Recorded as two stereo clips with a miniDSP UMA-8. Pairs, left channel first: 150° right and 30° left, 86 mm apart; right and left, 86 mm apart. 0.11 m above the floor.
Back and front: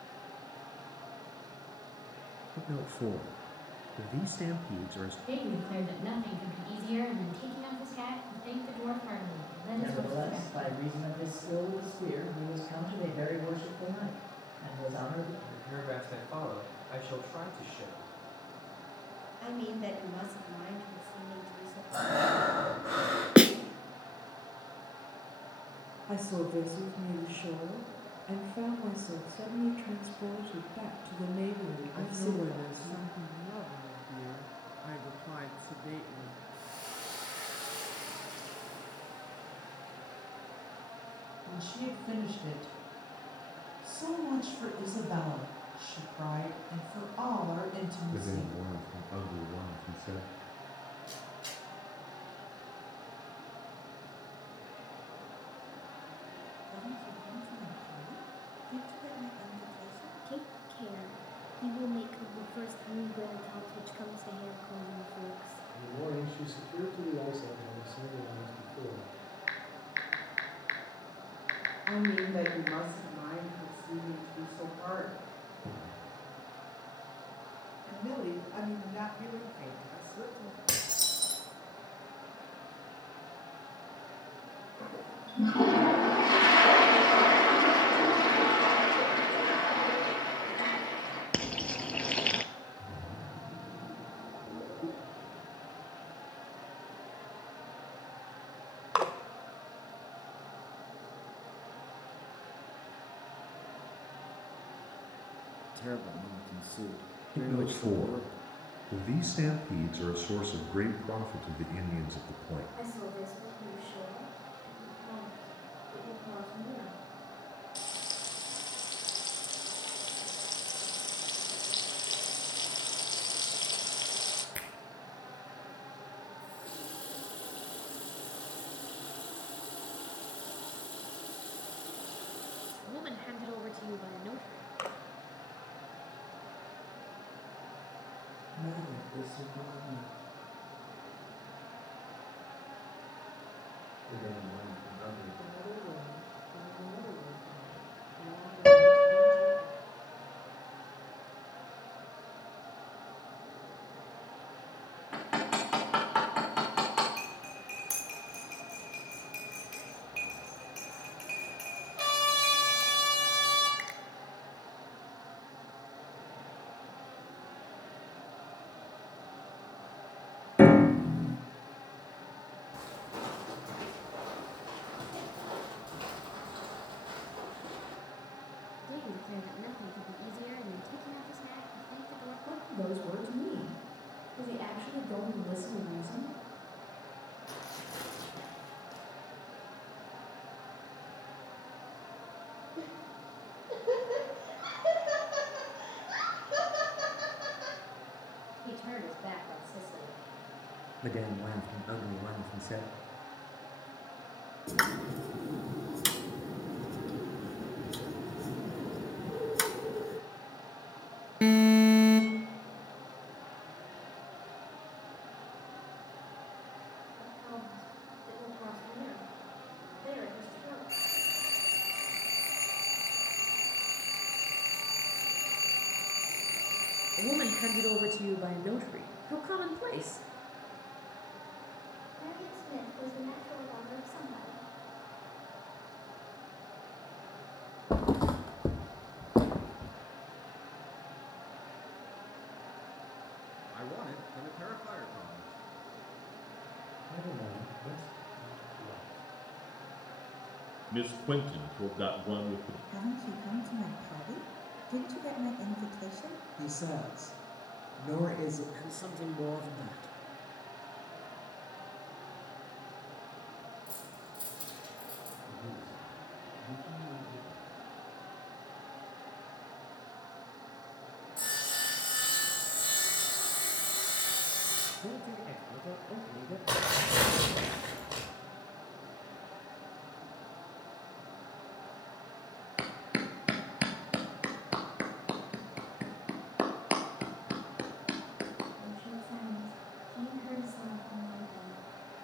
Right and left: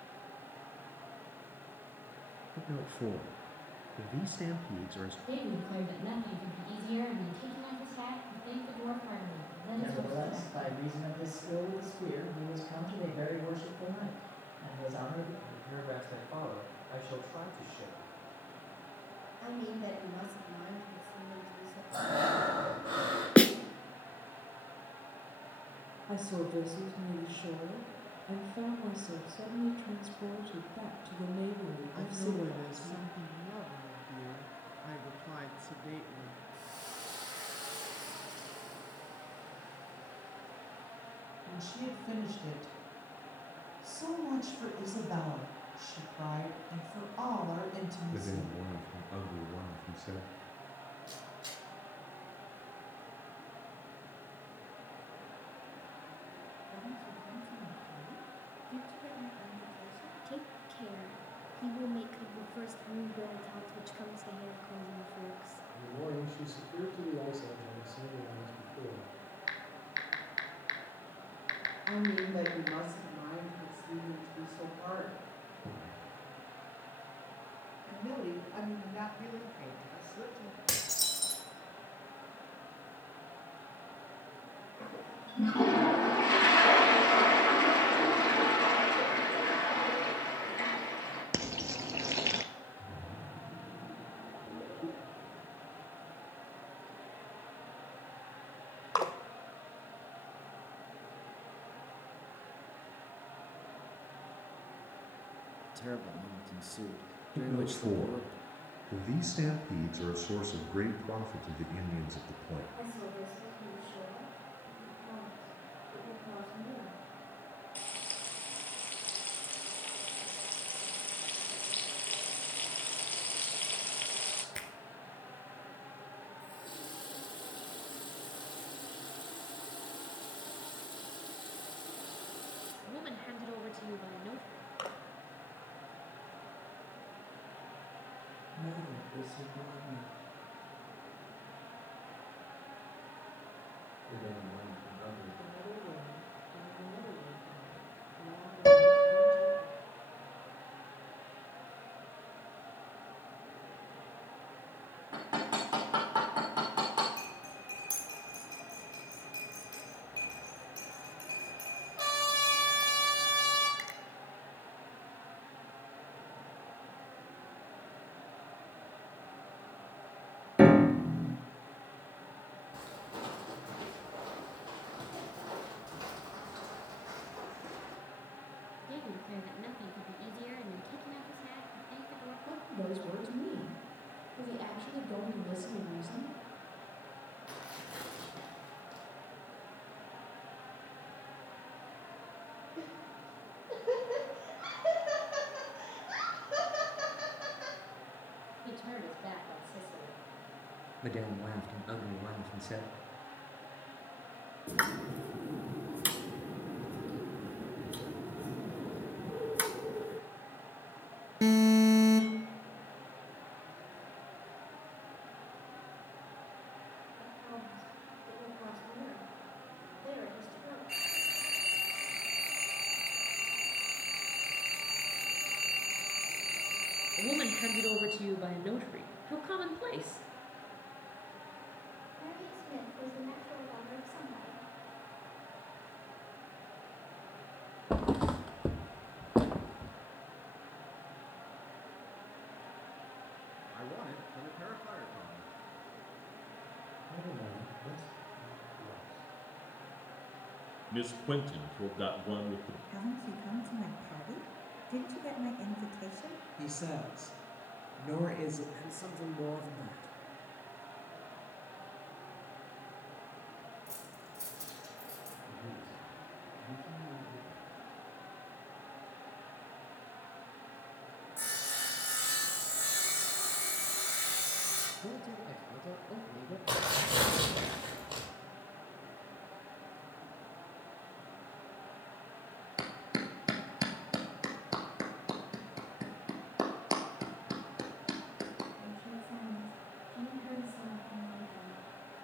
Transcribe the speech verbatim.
Footnote four. The V-Stampedes are as... Davy declared that nothing could be easier, and then taking off his hat, he thanked the dwarf heartily. Nevertheless, by reason of his skill with the spear, he was counted a very worshipful knight, and was honored. In the paragraphs that follow, I shall try to show. I mean that he mustn't mind his seeming to be so... I saw vessels near the shore, and found myself suddenly transported back to the neighborhood. I know it is something lovely, dear, I replied sedately. When she had finished it, so much for Isabella, she cried, and for all our intimacy. Within a while, an ugly wife, he said. He will make the first new bread tops which comes to hand calling the forks. In the morning, she secured to the ice edge on the same lines before. I mean that you mustn't mind her sleeping through so hard. And Millie, I mean, not really fake. I certainly. Terrible moment ensued, during which four. The V-Stampedes are a source of great profit to the Indians of the plain. I saw this with you, sure. It will cost more. A woman handed over to you by a notary. Never is her government. We don't want another way, another way, another way. Declared that nothing could be easier, and then taking off his hat, he thanked the dwarf. What did those words mean? Was he actually going to listen and reason? He turned his back on Cicely. Madame laughed an ugly laugh and said, a woman handed over to you by a notary. How commonplace. Marion Smith was the natural daughter of somebody. I want it and a pair of fire tongs. Never mind. Miss Quentin killed that one with the... Haven't you come to my party? Didn't you get my invitation? Besides, nor is it something more than that.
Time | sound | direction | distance
2.6 | a man speaking | 50° left | 1.1 m
5.3 | a woman speaking | 115° left | 7 m
9.8 | a man speaking | 55° left | 5 m
15.4 | a man speaking | 100° left | 5.5 m
19.4 | a woman speaking | 115° left | 3 m
21.9 | breathing | 85° left | 5.5 m
23.4 | a snare drum | 30° right | 0.6 m
26.1 | a woman speaking | 90° left | 2.5 m
31.9 | a woman speaking | 140° right | 1.1 m
36.5 | frying | 60° left | 5.5 m
41.5 | a woman speaking | 50° left | 4.5 m
48.1 | a man speaking | straight ahead | 1.5 m
51.1 | a camera shutter | 60° left | 5.5 m
56.7 | a woman speaking | 25° right | 2.5 m
60.2 | a woman speaking | 160° left | 1.3 m
65.7 | a man speaking | 130° right | 3 m
69.5 | typing on a keyboard | 80° left | 1.1 m
71.9 | a woman speaking | 105° left | 6.5 m
75.7 | a cupboard door | 70° left | 1.9 m
77.9 | a woman speaking | 155° left | 3 m
79.2 | a man speaking | 20° right | 2 m
80.7 | dishes clattering | straight ahead | 2.5 m
84.8 | a toilet flushing | 130° right | 3 m
91.3 | frying | 140° left | 0.6 m
92.8 | a splash | 175° right | 3 m
99.0 | a splash | 50° right | 0.9 m
105.8 | a man speaking | 175° right | 1.1 m
107.3 | a man speaking | 75° left | 2 m
112.8 | a woman speaking | 120° left | 7.5 m
114.8 | a woman speaking | 65° left | 3.5 m
117.8 | frying | 155° right | 0.7 m
124.5 | a finger snap | 20° right | 1.2 m
126.4 | a running tap | 70° right | 2.5 m
132.8 | a woman speaking | 30° right | 1.1 m
134.8 | a splash | 95° right | 0.8 m
138.5 | a woman speaking | 80° left | 4.5 m
144.1 | a man speaking | 70° left | 6.5 m
145.4 | a woman speaking | 115° right | 3 m
148.7 | a piano | 75° right | 0.9 m
155.1 | hammering | 125° left | 6 m
157.2 | cutlery clinking | 115° left | 7 m
162.0 | a trumpet | 55° left | 3.5 m
163.8 | a finger snap | 100° left | 1.1 m
170.6 | a piano | 155° left | 0.7 m
172.7 | footsteps | 80° left | 4.5 m
178.9 | a woman speaking | 150° right | 1.6 m
182.5 | a woman speaking | 95° left | 4.5 m
187.5 | tearing paper | 165° left | 2.5 m
192.8 | laughter | 25° left | 2.5 m
198.6 | a woman speaking | 80° left | 3.5 m
201.0 | a man speaking | 165° right | 1.6 m
204.7 | a pop | 120° left | 1.0 m
211.4 | an alarm | 100° left | 1.0 m
217.2 | a woman speaking | 60° left | 5 m
220.9 | a phone ringing | 10° left | 0.9 m
227.2 | a woman speaking | 25° left | 1.4 m
232.2 | a woman speaking | 150° left | 4 m
237.9 | a thud | 170° left | 0.8 m
243.7 | a man speaking | 140° left | 1.4 m
247.1 | a man speaking | 100° left | 3 m
250.9 | a man speaking | straight ahead | 1.1 m
252.9 | a woman speaking | 135° right | 1.9 m
256.6 | a woman speaking | 170° right | 2 m
258.7 | a man speaking | 70° right | 1.5 m
263.9 | keys jangling | 40° left | 3 m
265.5 | a man speaking | 110° left | 7 m
271.4 | sawing | 150° right | 4 m
275.0 | a man speaking | 85° right | 2 m
276.7 | tearing paper | 70° left | 7 m
282.8 | a clap | 95° left | 1.4 m
288.8 | a woman speaking | 80° left | 7 m